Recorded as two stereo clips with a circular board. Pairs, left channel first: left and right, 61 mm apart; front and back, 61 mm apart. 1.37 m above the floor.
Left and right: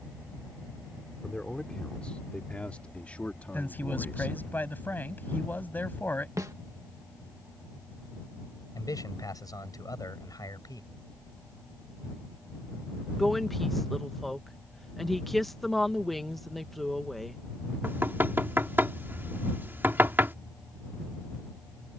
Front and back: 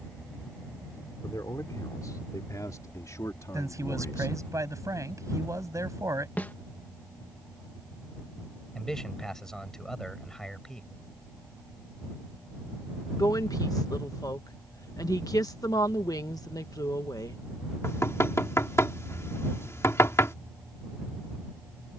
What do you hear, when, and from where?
1.2 s a man speaking: 15° left; by 4.5 s 35° left
3.5 s a man speaking: 150° left
6.4 s a snare drum: 60° right
8.8 s a man speaking: 80° left
13.2 s a woman speaking: 5° left
17.8 s knocking: 35° right